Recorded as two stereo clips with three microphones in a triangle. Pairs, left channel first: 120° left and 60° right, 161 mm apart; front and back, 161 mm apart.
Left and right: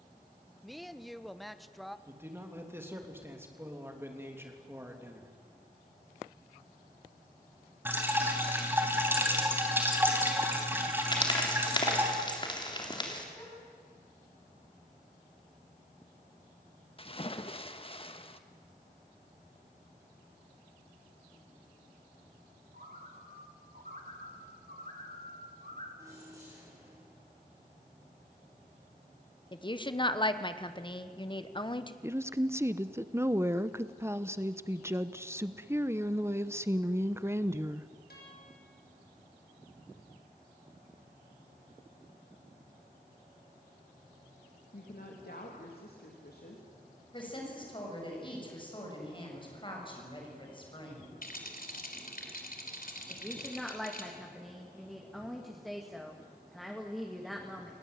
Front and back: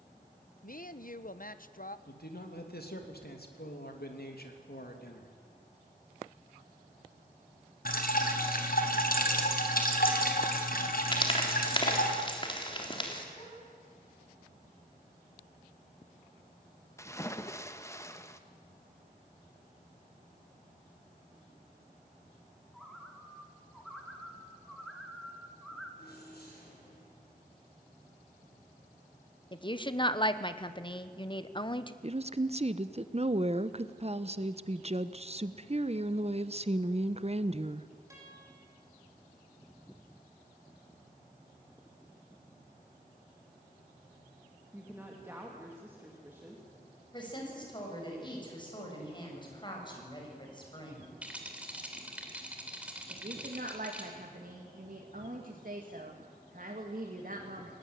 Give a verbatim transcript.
Me and you will match drop. So do not let this circumstance spoil our good nature for our dinner. If you should not like my company, you need only to... It was conceded that nowhere could the Palisades be judged superior in the way of scenery and grandeur. You cannot doubt your sister's wishes. Her senses told her that each was sword in hand, crouching, ready for the spring. If you should not like my company, you need only to say so, and I will leave you that moment.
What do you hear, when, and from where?
0.6 s a woman speaking: 30° left, 1.1 m
2.1 s a man speaking: 15° left, 3 m
7.8 s dripping: 15° left, 3.5 m
11.1 s frying: 60° left, 3.5 m
13.3 s a gasp: 50° left, 7.5 m
17.0 s a splash: 70° left, 1.3 m
22.7 s a bird: 90° right, 3 m
26.0 s keys jangling: 10° left, 8.5 m
29.5 s a woman speaking: 60° left, 1.1 m
32.0 s a woman speaking: 135° right, 1.0 m
38.1 s a guitar: 110° left, 7 m
44.7 s a woman speaking: 105° left, 2.5 m
47.1 s a woman speaking: 60° left, 7 m
51.2 s a rattle: 100° left, 3.5 m
53.1 s a woman speaking: 150° right, 2.5 m